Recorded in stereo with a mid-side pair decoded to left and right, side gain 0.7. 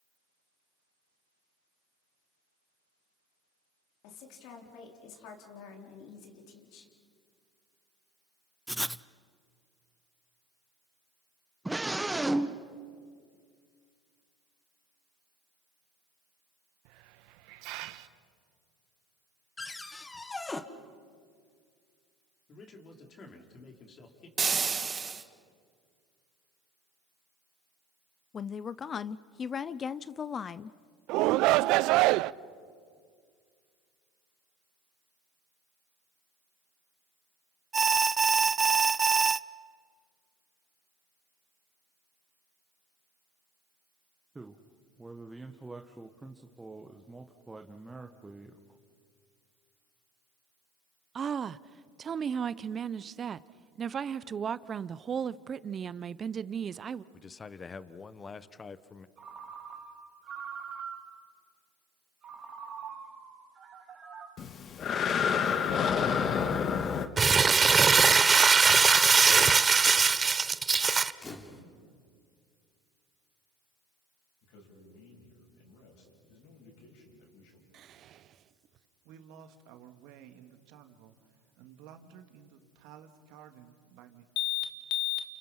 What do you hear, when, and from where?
4.0 s a woman speaking: 65° left, 4 m
8.7 s writing: straight ahead, 0.6 m
11.7 s a scream: 5° right, 1.1 m
16.9 s a hiss: 70° right, 1.0 m
19.6 s a cupboard door: 15° left, 1.5 m
22.5 s a man speaking: 40° left, 4 m
24.4 s frying: 25° right, 1.7 m
28.3 s a woman speaking: 30° left, 0.5 m
31.1 s a shout: 65° right, 0.5 m
37.7 s an alarm: 20° right, 0.6 m
44.4 s a man speaking: 10° right, 1.2 m
51.1 s a woman speaking: 30° right, 0.7 m
57.1 s a man speaking: 25° left, 1.0 m
59.2 s a ringtone: 35° right, 4 m
64.4 s breathing: 40° left, 1.4 m
67.2 s crumpling: 20° right, 0.8 m
71.2 s a camera shutter: 25° left, 3 m
74.4 s a man speaking: 70° left, 8.5 m
77.7 s whispering: 50° right, 1.0 m
79.0 s a man speaking: 65° right, 2 m
84.4 s an alarm: 55° left, 1.5 m